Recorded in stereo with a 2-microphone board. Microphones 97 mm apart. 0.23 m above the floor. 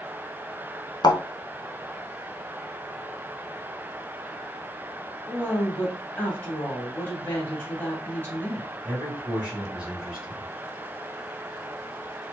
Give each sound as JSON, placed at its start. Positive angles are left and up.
{"t": 1.0, "sound": "a thud", "side_deg": 50, "distance_m": 0.5}
{"t": 5.3, "sound": "a woman speaking", "side_deg": 20, "distance_m": 1.2}
{"t": 8.8, "sound": "a man speaking", "side_deg": -10, "distance_m": 1.4}